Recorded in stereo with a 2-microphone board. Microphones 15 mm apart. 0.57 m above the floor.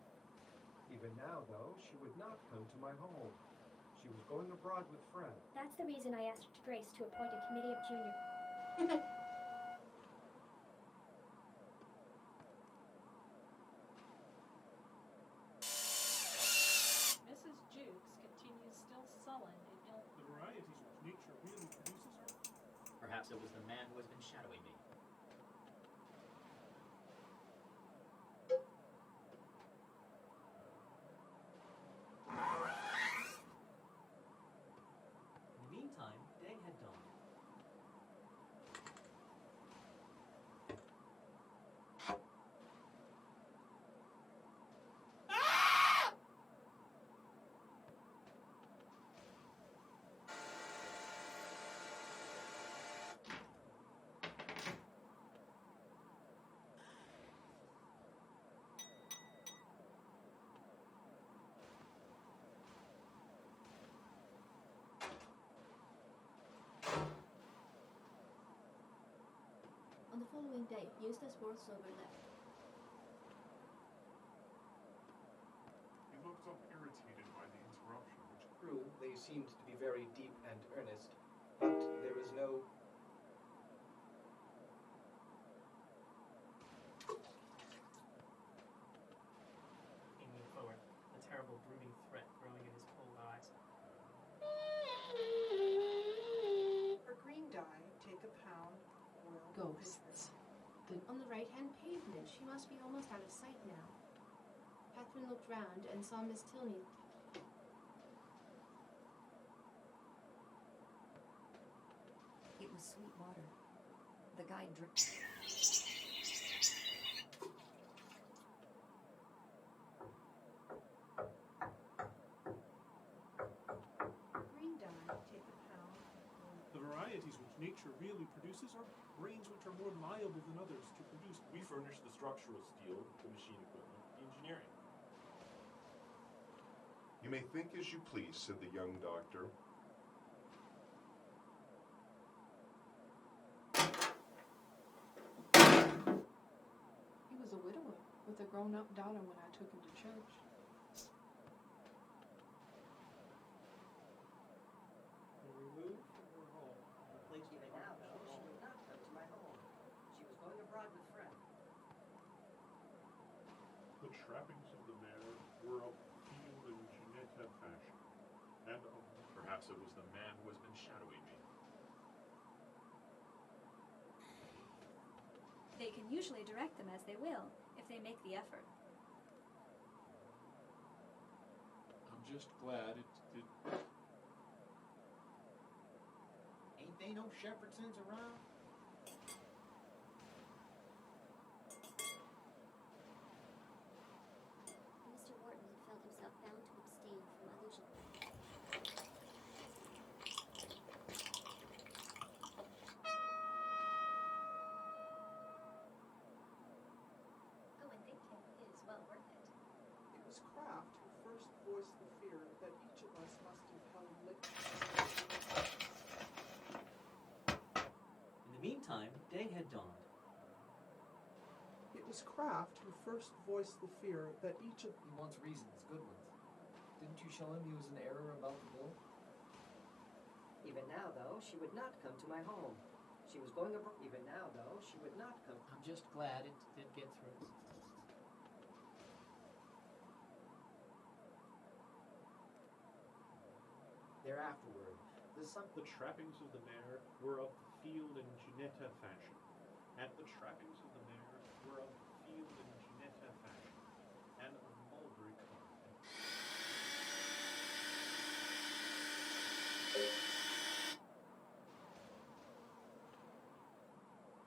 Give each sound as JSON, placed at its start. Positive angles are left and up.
{"t": 0.9, "sound": "a man speaking", "side_deg": 60, "distance_m": 2.0}
{"t": 5.5, "sound": "a woman speaking", "side_deg": 10, "distance_m": 1.1}
{"t": 7.1, "sound": "a flute", "side_deg": -45, "distance_m": 0.6}
{"t": 8.8, "sound": "a giggle", "side_deg": -35, "distance_m": 1.3}
{"t": 15.6, "sound": "a drill", "side_deg": 10, "distance_m": 0.8}
{"t": 17.2, "sound": "a woman speaking", "side_deg": -45, "distance_m": 0.8}
{"t": 20.1, "sound": "a man speaking", "side_deg": -35, "distance_m": 0.9}
{"t": 21.5, "sound": "a crack", "side_deg": 50, "distance_m": 1.9}
{"t": 23.0, "sound": "a man speaking", "side_deg": 40, "distance_m": 1.5}
{"t": 28.5, "sound": "a cowbell", "side_deg": 85, "distance_m": 1.6}
{"t": 32.3, "sound": "a zipper", "side_deg": -25, "distance_m": 0.8}
{"t": 35.5, "sound": "a man speaking", "side_deg": 10, "distance_m": 1.4}
{"t": 38.7, "sound": "a drawer", "side_deg": -55, "distance_m": 0.7}
{"t": 42.0, "sound": "a thud", "side_deg": -50, "distance_m": 0.8}
{"t": 45.3, "sound": "a scream", "side_deg": -20, "distance_m": 0.7}
{"t": 50.3, "sound": "a hair dryer", "side_deg": 55, "distance_m": 1.8}
{"t": 53.2, "sound": "a cupboard door", "side_deg": -65, "distance_m": 0.6}
{"t": 56.8, "sound": "whispering", "side_deg": 40, "distance_m": 0.7}
{"t": 58.8, "sound": "a clink", "side_deg": 70, "distance_m": 1.7}
{"t": 65.0, "sound": "a door slam", "side_deg": 55, "distance_m": 1.6}
{"t": 70.1, "sound": "a woman speaking", "side_deg": -10, "distance_m": 0.7}
{"t": 76.1, "sound": "a man speaking", "side_deg": -25, "distance_m": 1.5}
{"t": 78.6, "sound": "a man speaking", "side_deg": 70, "distance_m": 1.5}
{"t": 81.6, "sound": "a piano", "side_deg": 40, "distance_m": 1.3}
{"t": 87.0, "sound": "a splash", "side_deg": 65, "distance_m": 1.9}
{"t": 90.2, "sound": "a man speaking", "side_deg": 60, "distance_m": 2.0}
{"t": 94.4, "sound": "singing", "side_deg": 40, "distance_m": 0.7}
{"t": 97.0, "sound": "a woman speaking", "side_deg": 50, "distance_m": 2.0}
{"t": 99.5, "sound": "a woman speaking", "side_deg": 70, "distance_m": 1.9}
{"t": 101.1, "sound": "a woman speaking", "side_deg": 35, "distance_m": 1.3}
{"t": 106.9, "sound": "a drawer", "side_deg": 50, "distance_m": 1.9}
{"t": 112.6, "sound": "a woman speaking", "side_deg": 20, "distance_m": 0.6}
{"t": 115.0, "sound": "a bird", "side_deg": 45, "distance_m": 0.7}
{"t": 117.3, "sound": "a splash", "side_deg": 60, "distance_m": 1.8}
{"t": 120.0, "sound": "knocking", "side_deg": 60, "distance_m": 1.4}
{"t": 124.3, "sound": "a woman speaking", "side_deg": -30, "distance_m": 1.2}
{"t": 126.7, "sound": "a man speaking", "side_deg": 15, "distance_m": 0.6}
{"t": 131.5, "sound": "a man speaking", "side_deg": -25, "distance_m": 1.2}
{"t": 137.2, "sound": "a man speaking", "side_deg": 40, "distance_m": 0.9}
{"t": 143.7, "sound": "a door slam", "side_deg": -20, "distance_m": 0.7}
{"t": 147.3, "sound": "a woman speaking", "side_deg": 45, "distance_m": 0.9}
{"t": 150.9, "sound": "a whoosh", "side_deg": 60, "distance_m": 1.8}
{"t": 155.4, "sound": "a man speaking", "side_deg": 50, "distance_m": 0.9}
{"t": 157.5, "sound": "a man speaking", "side_deg": -55, "distance_m": 1.1}
{"t": 164.0, "sound": "a man speaking", "side_deg": 55, "distance_m": 1.4}
{"t": 169.3, "sound": "a man speaking", "side_deg": -5, "distance_m": 0.8}
{"t": 174.2, "sound": "whispering", "side_deg": -30, "distance_m": 1.2}
{"t": 175.8, "sound": "a woman speaking", "side_deg": 25, "distance_m": 0.6}
{"t": 182.1, "sound": "a man speaking", "side_deg": 0, "distance_m": 0.9}
{"t": 183.6, "sound": "a thud", "side_deg": 85, "distance_m": 0.8}
{"t": 186.8, "sound": "a man speaking", "side_deg": 30, "distance_m": 1.3}
{"t": 189.1, "sound": "a clink", "side_deg": 5, "distance_m": 0.9}
{"t": 195.0, "sound": "a woman speaking", "side_deg": -25, "distance_m": 0.8}
{"t": 197.9, "sound": "chewing", "side_deg": -5, "distance_m": 0.6}
{"t": 203.0, "sound": "a trumpet", "side_deg": 45, "distance_m": 1.6}
{"t": 207.8, "sound": "a woman speaking", "side_deg": 45, "distance_m": 2.5}
{"t": 210.1, "sound": "a woman speaking", "side_deg": 45, "distance_m": 2.0}
{"t": 214.4, "sound": "tapping", "side_deg": 80, "distance_m": 0.8}
{"t": 218.4, "sound": "a man speaking", "side_deg": 40, "distance_m": 1.4}
{"t": 221.9, "sound": "a woman speaking", "side_deg": -35, "distance_m": 0.8}
{"t": 225.0, "sound": "a man speaking", "side_deg": -10, "distance_m": 1.3}
{"t": 230.6, "sound": "a man speaking", "side_deg": 35, "distance_m": 1.4}
{"t": 234.0, "sound": "a man speaking", "side_deg": 40, "distance_m": 1.2}
{"t": 235.7, "sound": "a man speaking", "side_deg": 35, "distance_m": 0.9}
{"t": 237.4, "sound": "writing", "side_deg": 60, "distance_m": 2.0}
{"t": 244.2, "sound": "a man speaking", "side_deg": 45, "distance_m": 2.0}
{"t": 245.8, "sound": "a man speaking", "side_deg": 35, "distance_m": 0.7}
{"t": 250.2, "sound": "a man speaking", "side_deg": -35, "distance_m": 1.3}
{"t": 256.0, "sound": "a blender", "side_deg": 15, "distance_m": 0.9}
{"t": 259.9, "sound": "a cowbell", "side_deg": 30, "distance_m": 1.0}